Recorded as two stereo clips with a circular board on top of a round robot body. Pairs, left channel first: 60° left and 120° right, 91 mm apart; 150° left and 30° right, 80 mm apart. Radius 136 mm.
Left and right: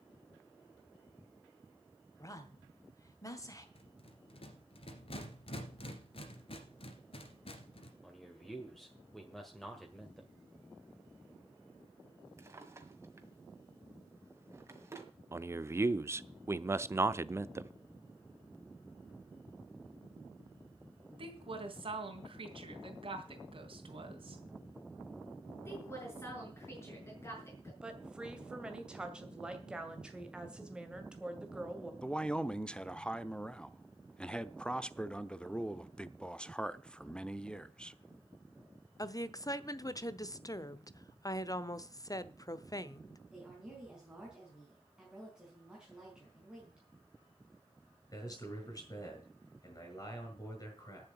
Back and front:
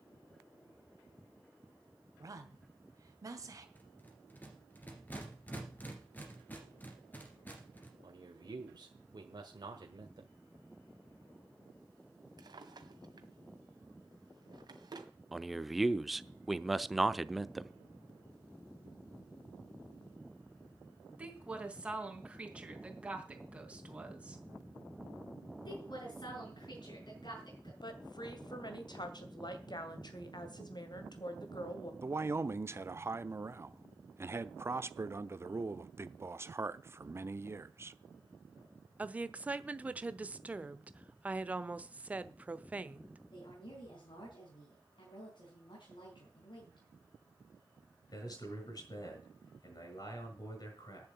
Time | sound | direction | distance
2.2 | a woman speaking | 10° left | 2.5 m
3.8 | a rattle | 80° left | 2 m
8.0 | a man speaking | 25° right | 1.9 m
12.4 | a drawer | 60° right | 2.0 m
15.3 | a man speaking | 120° right | 0.9 m
21.2 | a woman speaking | 105° right | 3.5 m
25.6 | a woman speaking | 120° left | 6 m
27.8 | a woman speaking | 160° left | 2.5 m
32.0 | a man speaking | 10° right | 1.0 m
39.0 | a woman speaking | 35° left | 1.1 m
43.3 | a woman speaking | 160° left | 5 m
48.1 | a man speaking | 115° left | 6.5 m